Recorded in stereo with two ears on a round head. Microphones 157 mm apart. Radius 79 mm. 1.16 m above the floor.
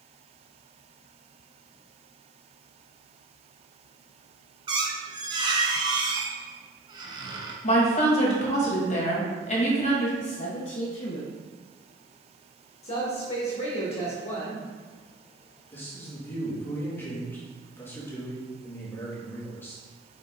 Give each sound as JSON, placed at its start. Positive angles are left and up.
{"t": 4.7, "sound": "a squeak", "side_deg": -25, "distance_m": 1.2}
{"t": 7.6, "sound": "a woman speaking", "side_deg": 40, "distance_m": 1.9}
{"t": 10.2, "sound": "a man speaking", "side_deg": 40, "distance_m": 0.9}
{"t": 12.8, "sound": "a woman speaking", "side_deg": 40, "distance_m": 1.7}
{"t": 15.7, "sound": "a man speaking", "side_deg": 15, "distance_m": 1.9}